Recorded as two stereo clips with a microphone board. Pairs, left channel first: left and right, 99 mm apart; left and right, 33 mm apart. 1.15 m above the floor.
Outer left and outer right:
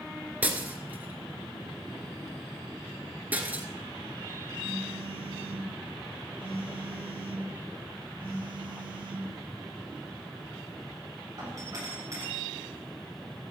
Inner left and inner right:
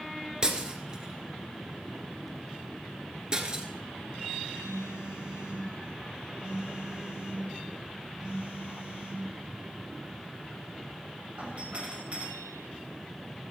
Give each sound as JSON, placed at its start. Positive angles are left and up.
{"t": 0.4, "sound": "breaking glass", "side_deg": -15, "distance_m": 1.9}
{"t": 4.6, "sound": "a phone buzzing", "side_deg": -20, "distance_m": 5.5}
{"t": 11.4, "sound": "a doorbell", "side_deg": -35, "distance_m": 7.5}